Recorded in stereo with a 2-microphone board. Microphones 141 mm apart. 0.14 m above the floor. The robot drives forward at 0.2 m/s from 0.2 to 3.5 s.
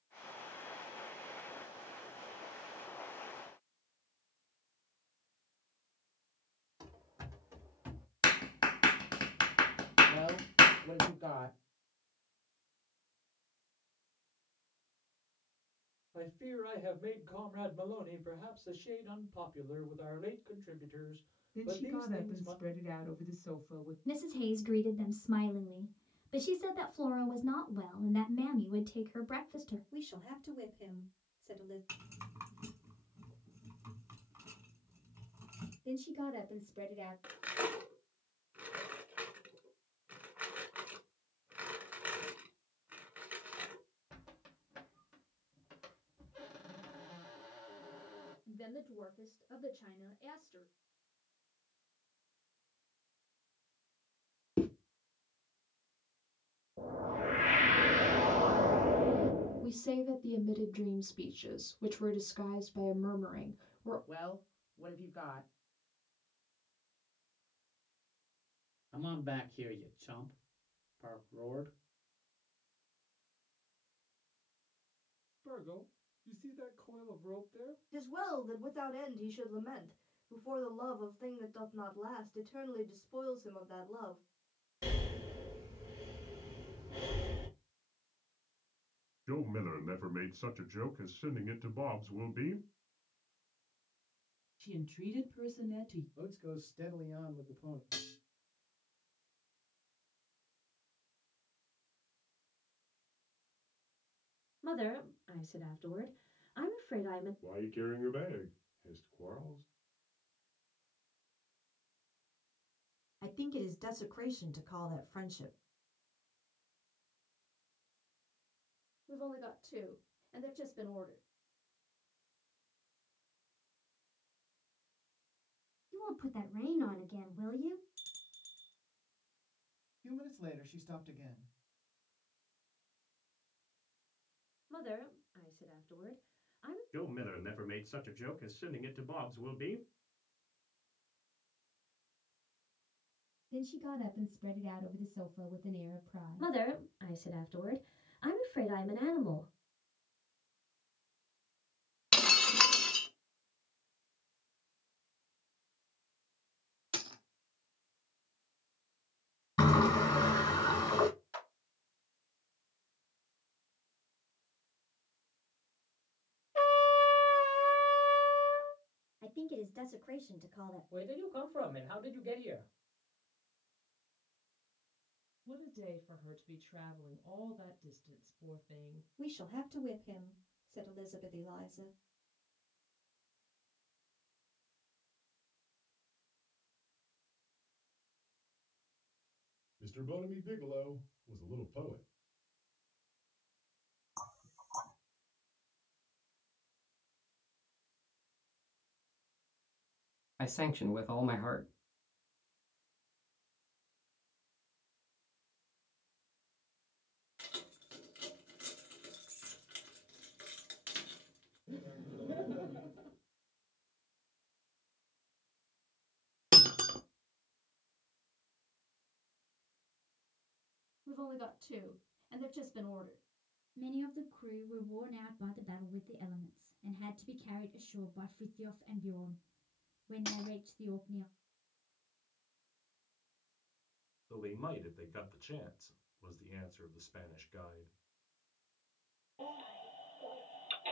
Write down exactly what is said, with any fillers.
Well, what have you got? I fear I have made Comrade Maloney perhaps a shade unpopular with our late contributors, Then but she these got up and mu- spread it out over the sofa with Missus Hayes greeted them smilingly, but she said that Flora was not well and that Mammy would take her breakfast to her. We shall have to whip him, said Elizabeth. Then she got up and spread it out. Then the dwarfest of the china asked her. We say that the omitted dream speeches, which were disguised by a murmuring, were... Well, what have you got? Come on back here, you chump, Park roared. Fargo, you see that coil of rope there? 'Tis well that without end he should lament, who for the love of thing that doth not last eternally despoils him of that love. Joe Miller never made such a joke as sending it to Bob's will be. She entreated Personetti. Oates goes steadily on with the poem. Mother, I said afterward, I'm afraid I'm a... Why are you carrying your bag? hissed Quarles. I think it is desecration to call that friendship. We've only got two, and they've just been ordered. You won't put that rain on again, will you? A few minutes later, she stopped again. Mother, I said afterward, I'm... Joe Miller never made such a joke as sending it to Bob's will be. Then she got up and spread it out over the sofa with an air of pride. Mother, I said afterward, I'm afraid I'm an animal. I think it is desecration to call that... Where did you come from, and how did you get here? What a day for her to be traveling all that distance, poor thing. We shall have to whip him, said Elizabeth Eliza. Mister Bonamy Bigelow was a little poet. I sanction with all my heart. We've only got two, and they've just been ordered. Many of the crew were worn out by the battle with the elements and had to be carried ashore by Frithjof and Bjorn when they reached the Orkney. Though they might if they got the chance, was the answer of the Spanish guide.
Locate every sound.
6.8 s running footsteps: 30° right (ahead or behind), 1.8 m; by 8.1 s 10° right (ahead or behind), 1.3 m
8.2 s a clap: 35° left (ahead or behind), 1.0 m
10.1 s a woman speaking: 25° right (ahead or behind), 3 m
16.1 s a man speaking: 20° right (ahead or behind), 3 m
21.6 s a woman speaking: 20° left (ahead or behind), 1.0 m
24.1 s a woman speaking: 30° left (ahead or behind), 1.8 m
29.9 s a woman speaking: 20° right (ahead or behind), 3 m
31.9 s a rattle: 20° right (ahead or behind), 1.4 m
35.9 s a woman speaking: 40° right (ahead or behind), 2 m
37.2 s cutlery clinking: 10° right (ahead or behind), 0.6 m
44.1 s a squeak: 5° right (ahead or behind), 1.5 m
48.5 s a woman speaking: 25° left (ahead or behind), 1.6 m
54.6 s a zipper: 10° left (ahead or behind), 0.9 m
56.8 s a whoosh: 65° right (ahead or behind), 1.4 m
59.6 s a woman speaking: 30° left (ahead or behind), 2.5 m
64.1 s a woman speaking: 15° left (ahead or behind), 1.3 m
68.9 s a man speaking: 15° right (ahead or behind), 2.5 m
75.4 s a man speaking: 5° right (ahead or behind), 1.9 m
77.9 s a woman speaking: 5° left (ahead or behind), 1.4 m
84.8 s breathing: 25° right (ahead or behind), 3 m
89.3 s a man speaking: 20° right (ahead or behind), 1.3 m
94.6 s a woman speaking: 40° left (ahead or behind), 1.3 m
96.2 s a man speaking: 15° right (ahead or behind), 2.5 m
97.9 s dishes clattering: 25° left (ahead or behind), 1.7 m
104.6 s a woman speaking: 20° left (ahead or behind), 2 m
107.4 s a man speaking: 20° left (ahead or behind), 2 m
113.2 s a woman speaking: 30° left (ahead or behind), 1.5 m
119.1 s a woman speaking: 20° right (ahead or behind), 2 m
125.9 s a woman speaking: 20° left (ahead or behind), 1.3 m
128.0 s a bell: 55° right (ahead or behind), 1.1 m
130.0 s a man speaking: 10° right (ahead or behind), 3 m
134.7 s a woman speaking: 10° left (ahead or behind), 1.3 m
136.9 s a man speaking: 20° left (ahead or behind), 1.6 m
143.5 s a woman speaking: 35° right (ahead or behind), 1.7 m
146.4 s a woman speaking: 35° left (ahead or behind), 1.4 m
152.1 s breaking glass: 5° left (ahead or behind), 0.6 m
156.9 s a dropped coin: 40° right (ahead or behind), 0.7 m
159.6 s a sliding door: 30° left (ahead or behind), 1.9 m
161.3 s a clap: 15° right (ahead or behind), 3 m
166.6 s a trumpet: 60° left (ahead or behind), 0.8 m
169.2 s a woman speaking: 15° right (ahead or behind), 2 m
170.9 s a man speaking: 20° right (ahead or behind), 3 m
175.5 s a woman speaking: 45° right (ahead or behind), 2 m
179.2 s a woman speaking: 40° right (ahead or behind), 2 m
189.8 s a man speaking: 25° right (ahead or behind), 3 m
194.2 s knocking: 20° right (ahead or behind), 0.8 m
200.4 s a man speaking: 20° left (ahead or behind), 1.1 m
207.4 s keys jangling: 10° right (ahead or behind), 1.6 m
211.7 s laughter: 35° right (ahead or behind), 2.5 m
216.5 s breaking glass: 75° right (ahead or behind), 0.5 m
221.1 s a woman speaking: 40° right (ahead or behind), 2 m
223.8 s a woman speaking: 40° right (ahead or behind), 1.4 m
230.2 s a dropped coin: 45° left (ahead or behind), 1.3 m
234.3 s a man speaking: 20° left (ahead or behind), 1.7 m
239.4 s a baby crying: 55° right (ahead or behind), 1.9 m